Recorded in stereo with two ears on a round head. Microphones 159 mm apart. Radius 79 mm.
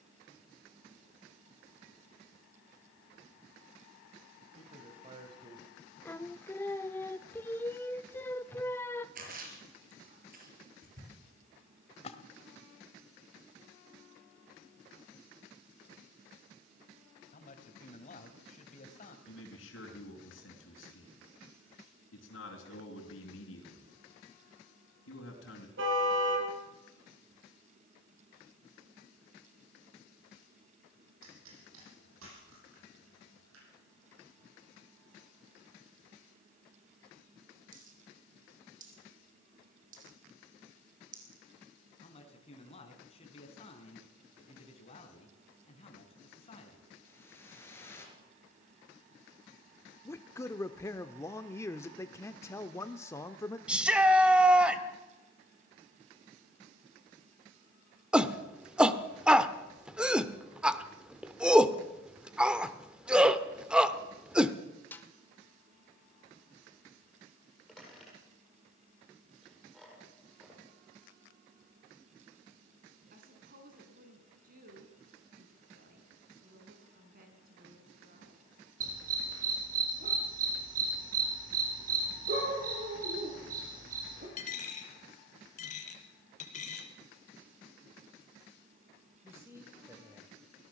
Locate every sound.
4.5 s a man speaking: 35° right (ahead or behind), 3 m; by 5.7 s 20° right (ahead or behind), 1.8 m
6.0 s singing: 10° left (ahead or behind), 0.7 m
9.2 s a splash: 50° right (ahead or behind), 5.5 m
12.0 s a splash: 35° left (ahead or behind), 1.6 m
17.3 s a man speaking: 40° left (ahead or behind), 3 m
19.3 s a man speaking: 75° left (ahead or behind), 4 m
25.8 s a car horn: 70° right (ahead or behind), 5 m
31.2 s a pop: 80° right, 8.5 m
37.7 s a dropped coin: 45° right (ahead or behind), 4.5 m
42.0 s a man speaking: 35° left (ahead or behind), 3.5 m
47.0 s a whoosh: 15° left (ahead or behind), 3.5 m
50.0 s a man speaking: 15° left (ahead or behind), 0.8 m
53.7 s a shout: 5° right (ahead or behind), 1.7 m
58.1 s a shout: 5° right (ahead or behind), 1.0 m
64.9 s a snare drum: 10° left (ahead or behind), 1.3 m
67.7 s a squeak: centre (ahead or behind), 8 m
73.1 s a woman speaking: 50° right (ahead or behind), 4 m
78.8 s a dog barking: 45° right (ahead or behind), 7 m
84.4 s a dropped coin: 40° left (ahead or behind), 2 m
89.2 s a man speaking: 15° right (ahead or behind), 2.0 m